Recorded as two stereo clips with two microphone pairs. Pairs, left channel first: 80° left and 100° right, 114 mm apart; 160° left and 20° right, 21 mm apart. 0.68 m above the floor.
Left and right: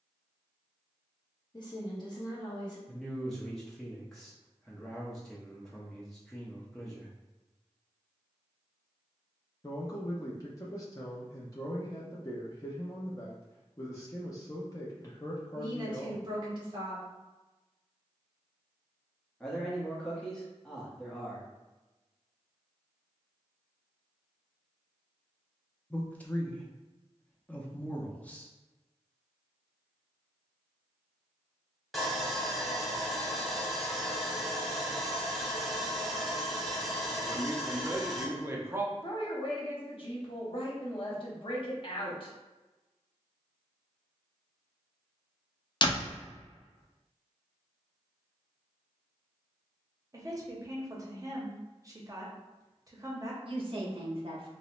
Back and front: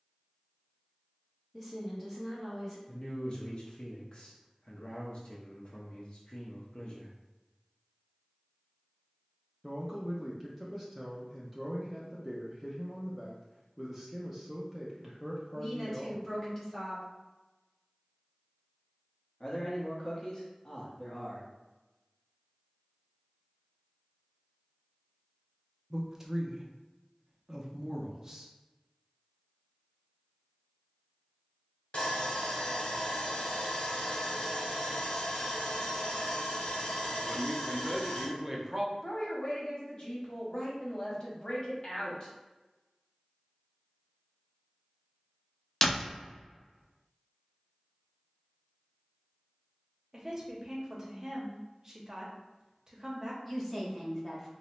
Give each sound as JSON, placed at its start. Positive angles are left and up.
{"t": 1.5, "sound": "a woman speaking", "azimuth_deg": 80, "distance_m": 0.7}
{"t": 2.9, "sound": "a man speaking", "azimuth_deg": 160, "distance_m": 0.5}
{"t": 9.6, "sound": "a man speaking", "azimuth_deg": 60, "distance_m": 0.5}
{"t": 15.5, "sound": "a woman speaking", "azimuth_deg": -130, "distance_m": 1.5}
{"t": 19.4, "sound": "a man speaking", "azimuth_deg": 155, "distance_m": 0.9}
{"t": 25.9, "sound": "a man speaking", "azimuth_deg": 15, "distance_m": 0.5}
{"t": 31.9, "sound": "sawing", "azimuth_deg": 170, "distance_m": 0.9}
{"t": 37.3, "sound": "a man speaking", "azimuth_deg": -50, "distance_m": 0.5}
{"t": 39.0, "sound": "a woman speaking", "azimuth_deg": 105, "distance_m": 1.2}
{"t": 45.8, "sound": "a door slam", "azimuth_deg": 80, "distance_m": 0.5}
{"t": 50.1, "sound": "a woman speaking", "azimuth_deg": -55, "distance_m": 0.8}
{"t": 53.5, "sound": "a woman speaking", "azimuth_deg": -120, "distance_m": 0.8}